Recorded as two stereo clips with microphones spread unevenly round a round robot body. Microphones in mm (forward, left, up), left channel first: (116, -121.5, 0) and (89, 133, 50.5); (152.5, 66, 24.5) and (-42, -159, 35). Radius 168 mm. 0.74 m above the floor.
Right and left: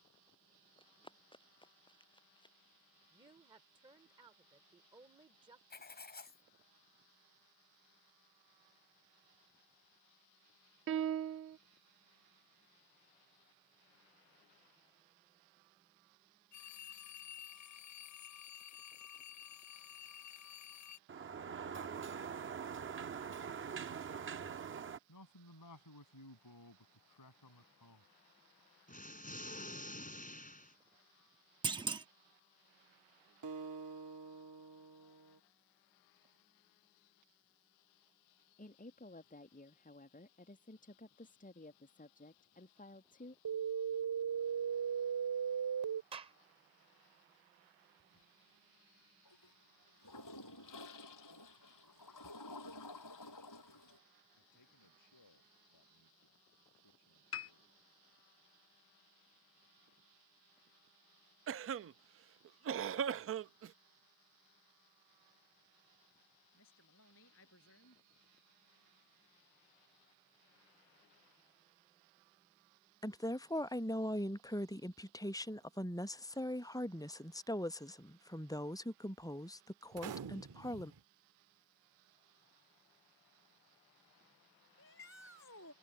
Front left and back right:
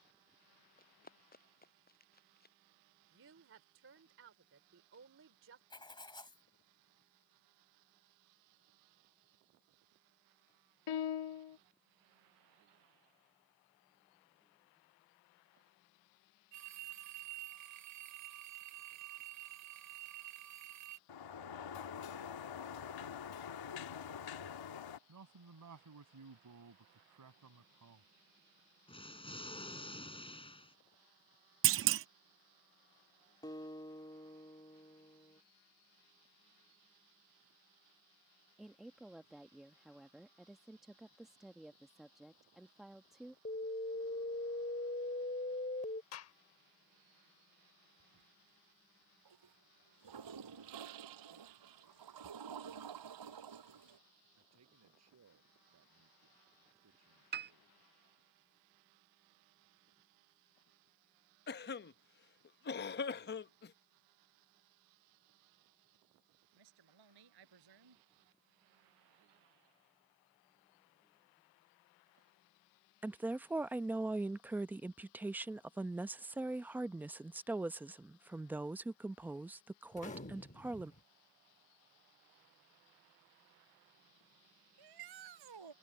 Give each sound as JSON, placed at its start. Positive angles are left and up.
{"t": 0.8, "sound": "running footsteps", "azimuth_deg": -15}
{"t": 3.1, "sound": "a woman speaking", "azimuth_deg": 175}
{"t": 5.7, "sound": "writing", "azimuth_deg": -25}
{"t": 10.9, "sound": "a piano", "azimuth_deg": 55}
{"t": 16.5, "sound": "a phone ringing", "azimuth_deg": -105}
{"t": 21.1, "sound": "a sliding door", "azimuth_deg": 50}
{"t": 25.1, "sound": "a man speaking", "azimuth_deg": -105}
{"t": 28.9, "sound": "an explosion", "azimuth_deg": -25}
{"t": 31.6, "sound": "a clunk", "azimuth_deg": 175}
{"t": 33.4, "sound": "a guitar", "azimuth_deg": 125}
{"t": 38.6, "sound": "a woman speaking", "azimuth_deg": -40}
{"t": 43.5, "sound": "an alarm", "azimuth_deg": 120}
{"t": 46.1, "sound": "a gunshot", "azimuth_deg": 55}
{"t": 48.0, "sound": "a toilet flushing", "azimuth_deg": -125}
{"t": 54.4, "sound": "a man speaking", "azimuth_deg": -95}
{"t": 57.3, "sound": "a piano", "azimuth_deg": -75}
{"t": 61.5, "sound": "a cough", "azimuth_deg": 75}
{"t": 66.5, "sound": "a man speaking", "azimuth_deg": -140}
{"t": 73.0, "sound": "a woman speaking", "azimuth_deg": -50}
{"t": 79.9, "sound": "a gunshot", "azimuth_deg": 120}
{"t": 84.8, "sound": "a shout", "azimuth_deg": -140}